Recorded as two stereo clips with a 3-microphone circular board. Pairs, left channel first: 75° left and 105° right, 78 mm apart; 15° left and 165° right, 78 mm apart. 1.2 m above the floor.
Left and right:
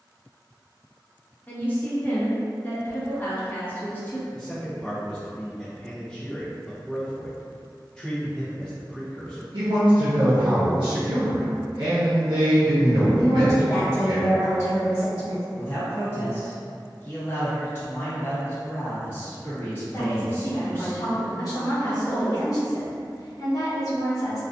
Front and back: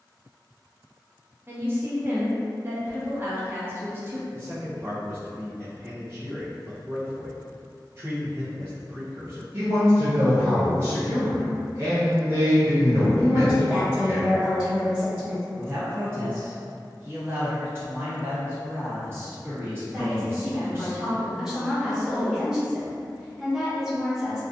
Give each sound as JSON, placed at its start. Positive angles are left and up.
{"t": 1.5, "sound": "a woman speaking", "azimuth_deg": 140, "distance_m": 0.8}
{"t": 4.3, "sound": "a man speaking", "azimuth_deg": 150, "distance_m": 0.6}
{"t": 9.5, "sound": "a man speaking", "azimuth_deg": -115, "distance_m": 0.7}
{"t": 13.2, "sound": "a woman speaking", "azimuth_deg": 130, "distance_m": 1.4}
{"t": 15.6, "sound": "a man speaking", "azimuth_deg": 135, "distance_m": 1.4}
{"t": 19.9, "sound": "a woman speaking", "azimuth_deg": 120, "distance_m": 1.1}
{"t": 21.4, "sound": "a woman speaking", "azimuth_deg": 110, "distance_m": 0.9}